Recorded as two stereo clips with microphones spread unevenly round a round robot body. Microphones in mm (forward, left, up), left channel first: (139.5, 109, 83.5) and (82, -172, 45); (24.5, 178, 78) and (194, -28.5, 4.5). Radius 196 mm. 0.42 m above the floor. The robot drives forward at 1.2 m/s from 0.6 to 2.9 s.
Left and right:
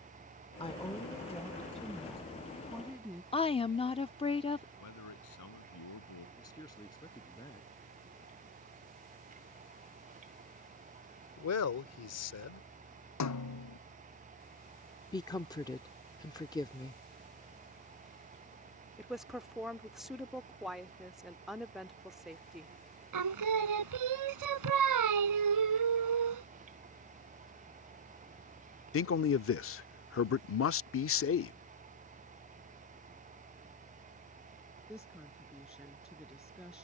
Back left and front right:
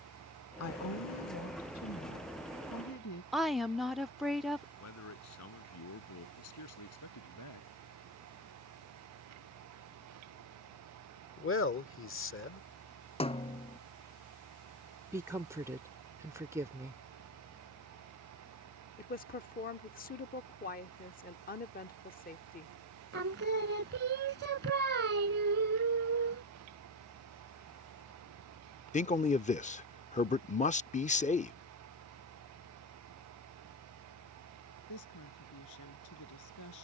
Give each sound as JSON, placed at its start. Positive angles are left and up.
{"t": 0.6, "sound": "a woman speaking", "azimuth_deg": 150}
{"t": 3.3, "sound": "a woman speaking", "azimuth_deg": 10}
{"t": 4.8, "sound": "a man speaking", "azimuth_deg": 115}
{"t": 6.4, "sound": "a man speaking", "azimuth_deg": 160}
{"t": 11.4, "sound": "a man speaking", "azimuth_deg": 90}
{"t": 13.2, "sound": "a snare drum", "azimuth_deg": 60}
{"t": 15.1, "sound": "a woman speaking", "azimuth_deg": 0}
{"t": 19.0, "sound": "a woman speaking", "azimuth_deg": -175}
{"t": 23.1, "sound": "singing", "azimuth_deg": -110}
{"t": 28.9, "sound": "a man speaking", "azimuth_deg": 60}
{"t": 34.9, "sound": "a woman speaking", "azimuth_deg": 170}